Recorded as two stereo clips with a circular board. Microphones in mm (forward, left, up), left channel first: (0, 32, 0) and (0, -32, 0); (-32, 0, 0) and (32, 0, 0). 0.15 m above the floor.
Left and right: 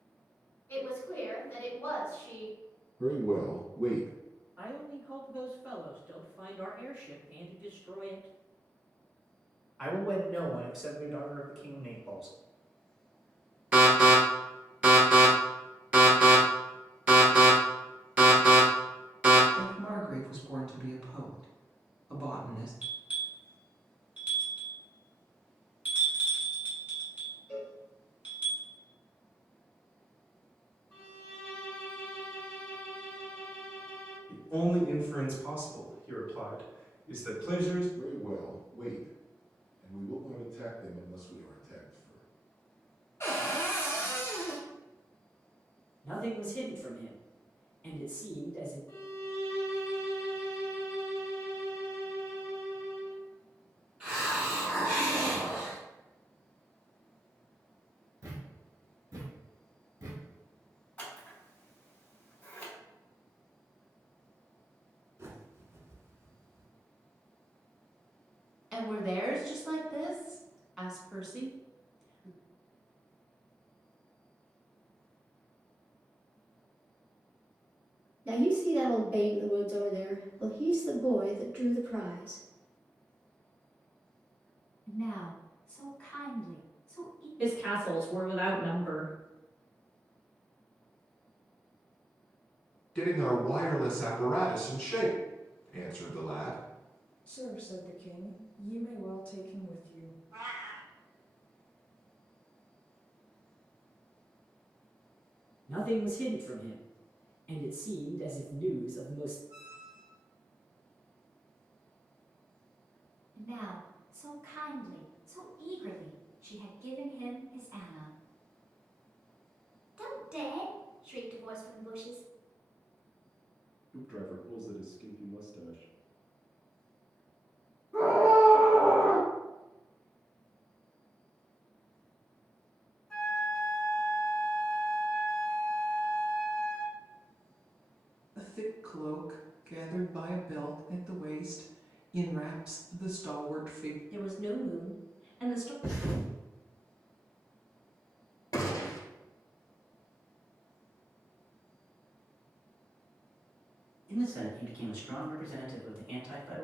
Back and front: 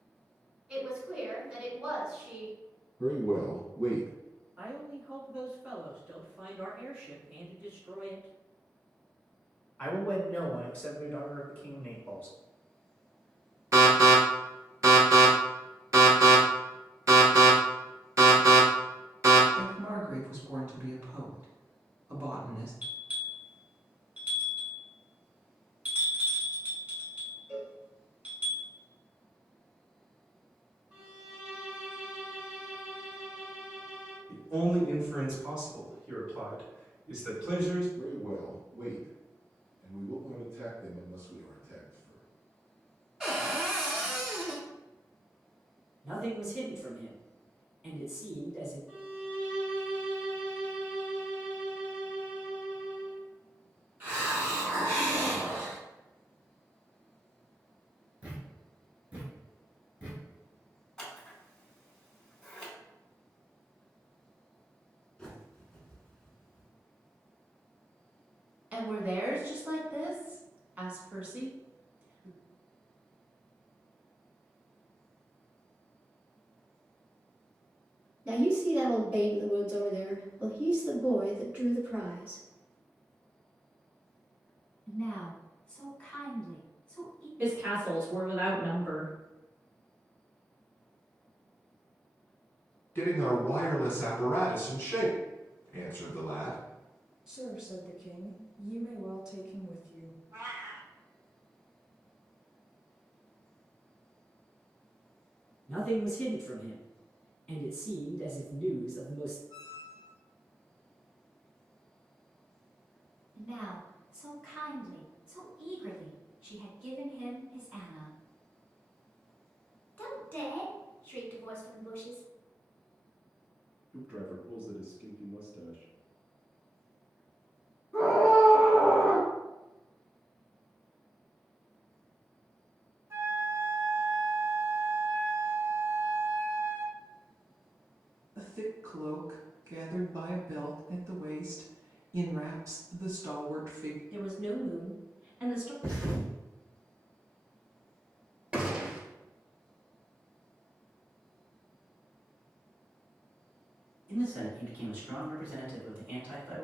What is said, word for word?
It was clear that it was she. Very well. Wait. I only hope those fellows don't find our airship and destroy it. I will wed no one except the daughter of King Naples. Margaret was born to be a poet, a botanist. The only inference possible, he replied, is that pleasures... Very well, wait. And we will not attack them unless we are attacked first. Nothing was hidden from him, and it seemed as if... And were theirs just like this? Asked Percy. Now you see that old babe in the woods over there? Well, he's the boy that drew the prize. Now, so kindly, so easy. His castles were without number. Getting our wireless apparatus in shape, answered the lad. Sir, said the king, ye may well take him with you. Nothing was hidden from him, and it seemed as if news of the most... Now, so kindly, so eagerly, she had given him his Anna. Don't dare, shrieked a voice from the bushes. Hoopdriver pulls at his skinky mustache. Cloak, gathered by a belt at the waist, enwraps the stalwart figure. There was no moon, and the star... In the Senate, he became a strong representative of the anti-federal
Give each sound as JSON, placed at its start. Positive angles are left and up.
{"t": 0.7, "sound": "a woman speaking", "azimuth_deg": 65, "distance_m": 1.2}
{"t": 3.0, "sound": "a man speaking", "azimuth_deg": 140, "distance_m": 1.4}
{"t": 4.6, "sound": "a man speaking", "azimuth_deg": -50, "distance_m": 1.4}
{"t": 9.8, "sound": "a man speaking", "azimuth_deg": -175, "distance_m": 1.1}
{"t": 13.7, "sound": "an alarm", "azimuth_deg": -30, "distance_m": 2.0}
{"t": 19.5, "sound": "a woman speaking", "azimuth_deg": -25, "distance_m": 1.2}
{"t": 22.8, "sound": "a bell", "azimuth_deg": -45, "distance_m": 1.1}
{"t": 27.5, "sound": "a cowbell", "azimuth_deg": -30, "distance_m": 1.4}
{"t": 30.9, "sound": "a violin", "azimuth_deg": 50, "distance_m": 0.6}
{"t": 34.3, "sound": "a man speaking", "azimuth_deg": -65, "distance_m": 1.8}
{"t": 38.0, "sound": "a man speaking", "azimuth_deg": -10, "distance_m": 1.8}
{"t": 43.2, "sound": "a cupboard door", "azimuth_deg": 80, "distance_m": 0.8}
{"t": 46.0, "sound": "a man speaking", "azimuth_deg": 70, "distance_m": 1.5}
{"t": 48.9, "sound": "a violin", "azimuth_deg": 65, "distance_m": 0.8}
{"t": 54.0, "sound": "a hiss", "azimuth_deg": -30, "distance_m": 1.6}
{"t": 58.2, "sound": "a thud", "azimuth_deg": -65, "distance_m": 1.2}
{"t": 61.0, "sound": "scissors", "azimuth_deg": 110, "distance_m": 1.0}
{"t": 65.2, "sound": "a bird", "azimuth_deg": -110, "distance_m": 0.7}
{"t": 68.7, "sound": "a woman speaking", "azimuth_deg": -10, "distance_m": 1.1}
{"t": 78.2, "sound": "a woman speaking", "azimuth_deg": -45, "distance_m": 1.5}
{"t": 84.9, "sound": "a woman speaking", "azimuth_deg": 130, "distance_m": 1.2}
{"t": 87.4, "sound": "a woman speaking", "azimuth_deg": -40, "distance_m": 1.6}
{"t": 93.0, "sound": "a man speaking", "azimuth_deg": 165, "distance_m": 1.5}
{"t": 97.3, "sound": "a woman speaking", "azimuth_deg": 65, "distance_m": 1.0}
{"t": 100.3, "sound": "a cat meowing", "azimuth_deg": -45, "distance_m": 1.7}
{"t": 105.7, "sound": "a man speaking", "azimuth_deg": 110, "distance_m": 1.4}
{"t": 109.5, "sound": "a squeak", "azimuth_deg": -35, "distance_m": 1.5}
{"t": 113.3, "sound": "a woman speaking", "azimuth_deg": -65, "distance_m": 2.0}
{"t": 120.0, "sound": "a woman speaking", "azimuth_deg": -150, "distance_m": 1.1}
{"t": 123.9, "sound": "a man speaking", "azimuth_deg": -30, "distance_m": 1.1}
{"t": 127.9, "sound": "a scream", "azimuth_deg": -125, "distance_m": 1.7}
{"t": 133.1, "sound": "a flute", "azimuth_deg": 20, "distance_m": 0.5}
{"t": 138.3, "sound": "a woman speaking", "azimuth_deg": -25, "distance_m": 1.9}
{"t": 144.1, "sound": "a woman speaking", "azimuth_deg": -15, "distance_m": 1.0}
{"t": 145.8, "sound": "a thud", "azimuth_deg": -40, "distance_m": 1.7}
{"t": 148.5, "sound": "a gunshot", "azimuth_deg": 75, "distance_m": 0.6}
{"t": 154.1, "sound": "a man speaking", "azimuth_deg": -40, "distance_m": 1.9}